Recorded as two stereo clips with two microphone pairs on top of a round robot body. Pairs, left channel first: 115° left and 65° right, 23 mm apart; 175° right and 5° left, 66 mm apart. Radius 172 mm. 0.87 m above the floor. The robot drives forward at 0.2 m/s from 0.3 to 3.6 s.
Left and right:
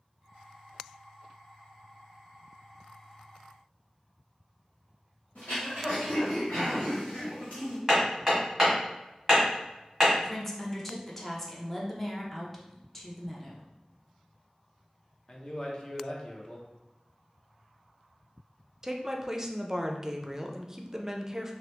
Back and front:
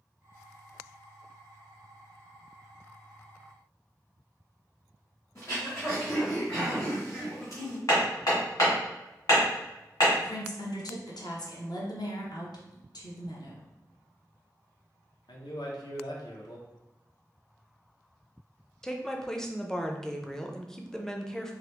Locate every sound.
5.3 s throat clearing: 135° left, 1.3 m
7.9 s hammering: 140° right, 1.7 m
10.2 s a woman speaking: 160° right, 0.9 m
15.3 s a man speaking: straight behind, 0.8 m
18.8 s a woman speaking: 90° right, 0.6 m